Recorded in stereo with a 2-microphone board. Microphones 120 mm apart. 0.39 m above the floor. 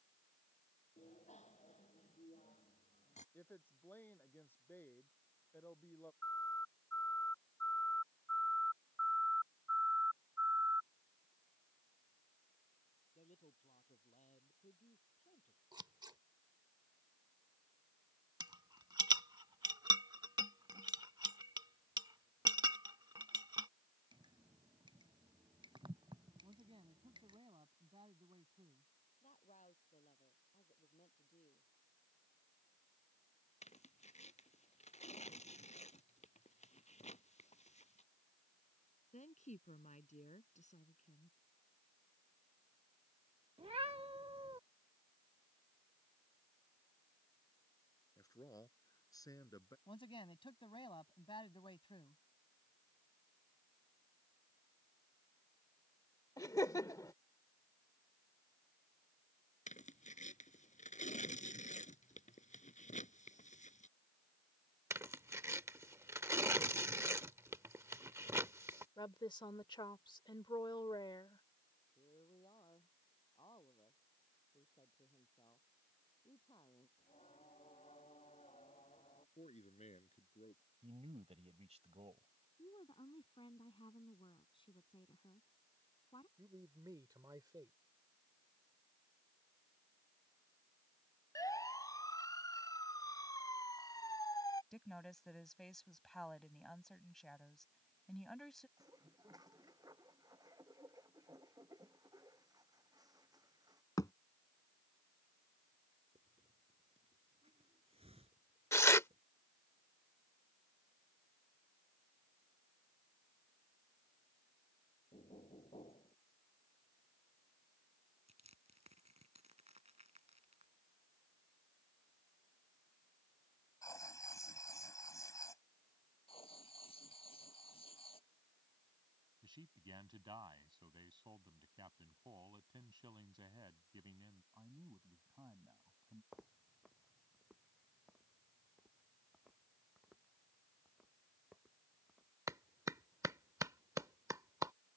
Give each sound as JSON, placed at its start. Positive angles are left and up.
{"t": 1.0, "sound": "a bicycle bell", "side_deg": 65}
{"t": 3.3, "sound": "a woman speaking", "side_deg": 15}
{"t": 6.2, "sound": "a siren", "side_deg": 15}
{"t": 13.2, "sound": "a man speaking", "side_deg": 80}
{"t": 15.7, "sound": "scissors", "side_deg": -35}
{"t": 18.4, "sound": "a rattle", "side_deg": -35}
{"t": 24.1, "sound": "dripping", "side_deg": -40}
{"t": 26.4, "sound": "a man speaking", "side_deg": -50}
{"t": 29.2, "sound": "a woman speaking", "side_deg": 80}
{"t": 33.6, "sound": "tearing paper", "side_deg": 65}
{"t": 39.1, "sound": "a woman speaking", "side_deg": 80}
{"t": 43.6, "sound": "a cat meowing", "side_deg": -50}
{"t": 48.2, "sound": "a man speaking", "side_deg": 30}
{"t": 49.9, "sound": "a man speaking", "side_deg": 45}
{"t": 56.4, "sound": "laughter", "side_deg": 30}
{"t": 59.7, "sound": "tearing paper", "side_deg": 80}
{"t": 64.9, "sound": "tearing paper", "side_deg": -20}
{"t": 69.0, "sound": "a woman speaking", "side_deg": 40}
{"t": 72.0, "sound": "a woman speaking", "side_deg": 40}
{"t": 77.0, "sound": "singing", "side_deg": 65}
{"t": 79.4, "sound": "a man speaking", "side_deg": 65}
{"t": 80.8, "sound": "a man speaking", "side_deg": -60}
{"t": 82.6, "sound": "a woman speaking", "side_deg": 45}
{"t": 86.4, "sound": "a man speaking", "side_deg": -30}
{"t": 91.3, "sound": "a siren", "side_deg": 25}
{"t": 94.7, "sound": "a woman speaking", "side_deg": 5}
{"t": 98.8, "sound": "dishes clattering", "side_deg": -30}
{"t": 104.0, "sound": "a thud", "side_deg": 30}
{"t": 106.2, "sound": "a hiss", "side_deg": -55}
{"t": 108.7, "sound": "tearing paper", "side_deg": 25}
{"t": 115.1, "sound": "knocking", "side_deg": 55}
{"t": 118.3, "sound": "crushing", "side_deg": -60}
{"t": 123.8, "sound": "writing", "side_deg": 25}
{"t": 126.3, "sound": "writing", "side_deg": 50}
{"t": 129.4, "sound": "a man speaking", "side_deg": -40}
{"t": 134.5, "sound": "a man speaking", "side_deg": -25}
{"t": 136.3, "sound": "footsteps", "side_deg": -5}
{"t": 142.5, "sound": "a clap", "side_deg": -25}